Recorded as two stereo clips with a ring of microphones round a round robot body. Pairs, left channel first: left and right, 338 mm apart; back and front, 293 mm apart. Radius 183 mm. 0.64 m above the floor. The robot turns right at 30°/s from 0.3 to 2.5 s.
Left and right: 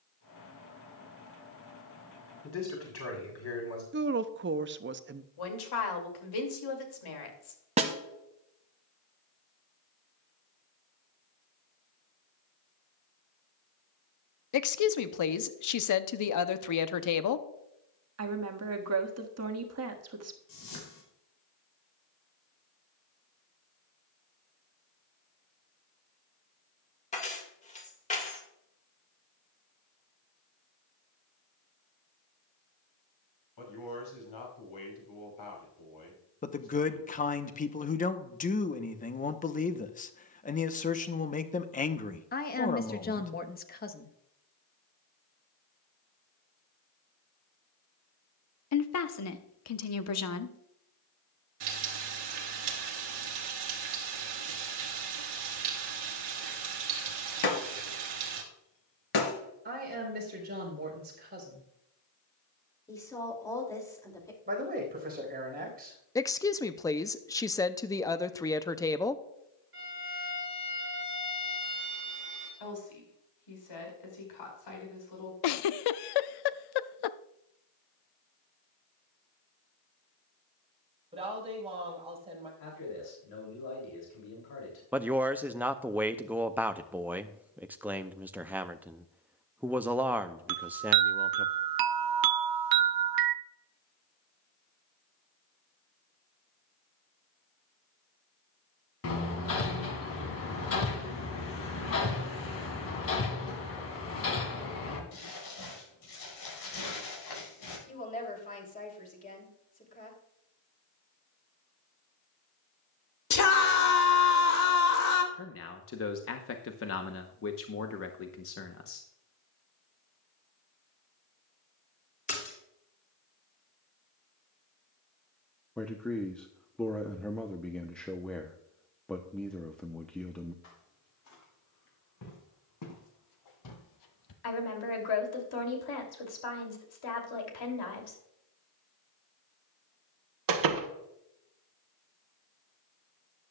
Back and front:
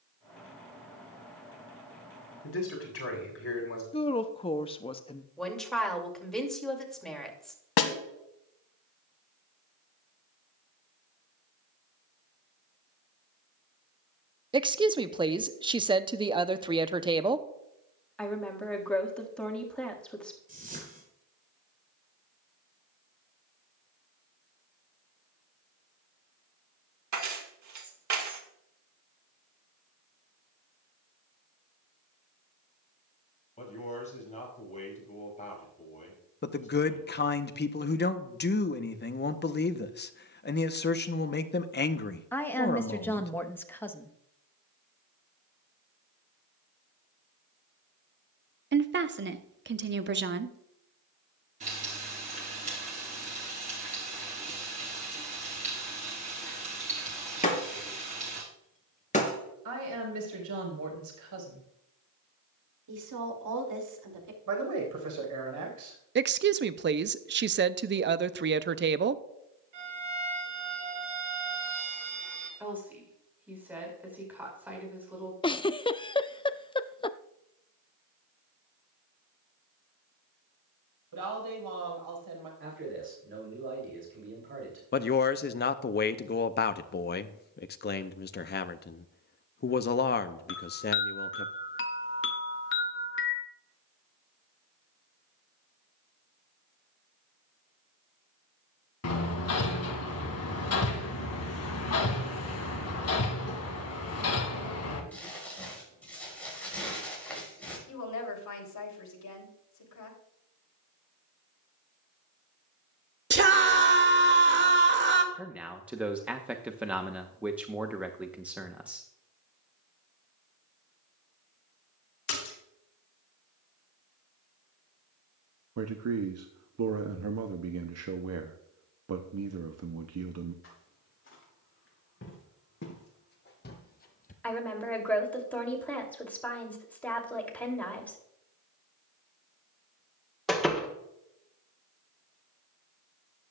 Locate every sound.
2.4 s a man speaking: 135° left, 6.5 m; by 3.8 s 140° left, 6.5 m
3.9 s a woman speaking: 120° right, 0.6 m
5.4 s a woman speaking: 90° left, 2.5 m
7.8 s a snare drum: 160° right, 1.3 m
14.5 s a woman speaking: 70° left, 0.8 m
18.2 s a woman speaking: 95° right, 1.5 m
20.5 s a whoosh: 60° left, 5 m
27.1 s keys jangling: 20° left, 2 m
33.6 s a man speaking: 115° left, 6.5 m
36.4 s a man speaking: 145° left, 0.9 m
42.3 s a woman speaking: 105° left, 1.1 m
48.7 s a woman speaking: 50° left, 1.1 m
51.6 s frying: 70° right, 1.9 m
57.4 s breaking glass: 115° left, 3 m
59.6 s a woman speaking: 30° right, 4 m
62.9 s a woman speaking: 10° left, 2.5 m
64.5 s a man speaking: 25° right, 4 m
66.2 s a woman speaking: 15° left, 0.6 m
69.7 s a violin: 35° right, 4 m
72.6 s a woman speaking: 85° left, 5 m
75.4 s a giggle: 105° left, 0.5 m
81.1 s a woman speaking: 15° right, 5 m
82.6 s a man speaking: 50° left, 3.5 m
84.9 s a man speaking: 170° right, 0.6 m
90.5 s a chime: 120° right, 0.5 m
99.0 s hammering: 140° left, 2 m
105.1 s crumpling: 95° left, 6 m
107.9 s a woman speaking: 160° left, 3 m
113.3 s a scream: 50° left, 2.5 m
115.3 s a man speaking: 85° left, 1.0 m
122.3 s a splash: 160° left, 5 m
125.8 s a man speaking: 5° left, 0.9 m
130.6 s footsteps: 130° left, 4.5 m; by 134.3 s 120° left, 1.3 m
134.4 s a woman speaking: 95° left, 3 m
140.5 s a door slam: 90° right, 1.3 m